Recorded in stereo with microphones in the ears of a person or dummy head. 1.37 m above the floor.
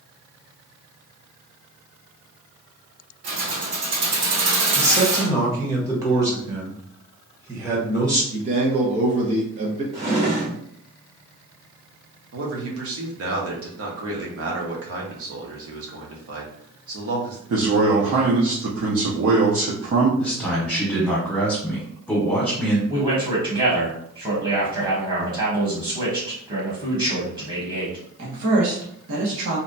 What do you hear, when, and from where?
3.2 s keys jangling: 45° right (ahead or behind), 1.7 m; by 5.3 s 80° right, 1.3 m
4.8 s a man speaking: 20° right (ahead or behind), 1.1 m
8.3 s a man speaking: 40° right (ahead or behind), 0.7 m
9.9 s a drawer: 25° right (ahead or behind), 1.2 m
12.3 s a man speaking: 70° right (ahead or behind), 0.8 m
17.5 s a man speaking: 65° right (ahead or behind), 0.6 m
20.2 s a man speaking: centre (ahead or behind), 1.0 m
22.9 s a man speaking: 20° right (ahead or behind), 0.9 m
28.2 s a woman speaking: 75° right (ahead or behind), 0.8 m